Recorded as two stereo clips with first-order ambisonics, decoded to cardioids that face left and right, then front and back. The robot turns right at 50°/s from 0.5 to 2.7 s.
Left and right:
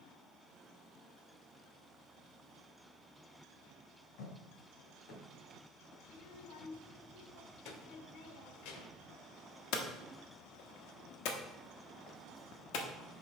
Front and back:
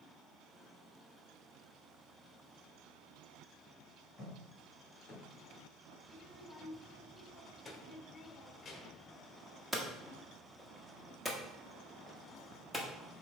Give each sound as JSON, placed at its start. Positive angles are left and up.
{"t": 4.2, "sound": "footsteps", "azimuth_deg": 80, "distance_m": 3.0}
{"t": 6.0, "sound": "a child speaking", "azimuth_deg": 75, "distance_m": 1.3}
{"t": 9.7, "sound": "hammering", "azimuth_deg": 95, "distance_m": 1.0}